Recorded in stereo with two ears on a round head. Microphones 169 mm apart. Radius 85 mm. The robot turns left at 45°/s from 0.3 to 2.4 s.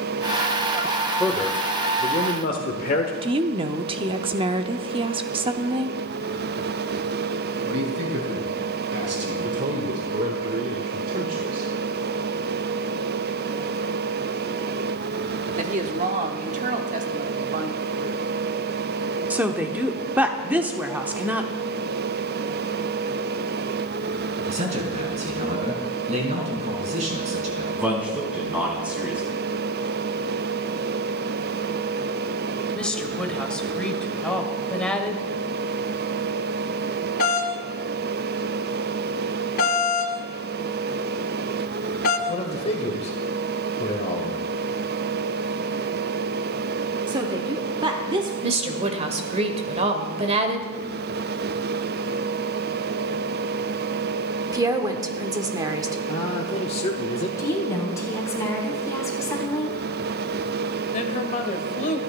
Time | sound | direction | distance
1.2 | a man speaking | 175° left | 1.3 m
3.2 | a woman speaking | 25° right (ahead or behind) | 0.7 m
7.7 | a man speaking | 60° right (ahead or behind) | 5 m
9.4 | a man speaking | 45° right (ahead or behind) | 1.8 m
15.6 | a woman speaking | 40° right (ahead or behind) | 1.4 m
19.3 | a woman speaking | 10° right (ahead or behind) | 1.1 m
24.5 | a man speaking | 35° right (ahead or behind) | 4.5 m
27.8 | a man speaking | 5° right (ahead or behind) | 5 m
32.7 | a woman speaking | 5° left (ahead or behind) | 2 m
37.2 | a doorbell | 50° left (ahead or behind) | 2.5 m
42.3 | a man speaking | 35° left (ahead or behind) | 2.5 m
47.1 | a woman speaking | 25° right (ahead or behind) | 1.3 m
48.4 | a woman speaking | 35° right (ahead or behind) | 1.9 m
54.5 | a woman speaking | 20° right (ahead or behind) | 1.5 m
56.1 | a man speaking | 30° left (ahead or behind) | 1.2 m
57.4 | a woman speaking | 15° left (ahead or behind) | 3.5 m
60.9 | a woman speaking | 40° left (ahead or behind) | 1.9 m